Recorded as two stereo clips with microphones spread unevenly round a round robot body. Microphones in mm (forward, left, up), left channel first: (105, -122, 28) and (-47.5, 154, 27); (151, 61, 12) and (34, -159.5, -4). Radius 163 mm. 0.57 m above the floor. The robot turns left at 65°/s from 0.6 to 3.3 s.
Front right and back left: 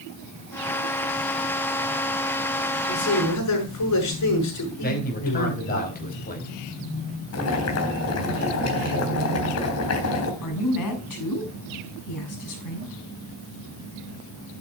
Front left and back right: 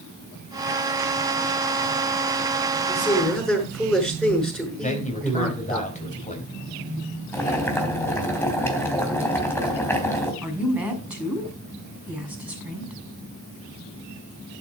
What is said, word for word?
So rather foolish things to eat. Then he returned the dog to his plate. Are you mad too? He asked his friend.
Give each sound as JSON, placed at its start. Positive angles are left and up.
{"t": 2.9, "sound": "a man speaking", "azimuth_deg": 5, "distance_m": 6.5}
{"t": 4.8, "sound": "a man speaking", "azimuth_deg": 0, "distance_m": 4.0}
{"t": 7.3, "sound": "boiling", "azimuth_deg": -20, "distance_m": 3.5}
{"t": 10.4, "sound": "a woman speaking", "azimuth_deg": -35, "distance_m": 6.5}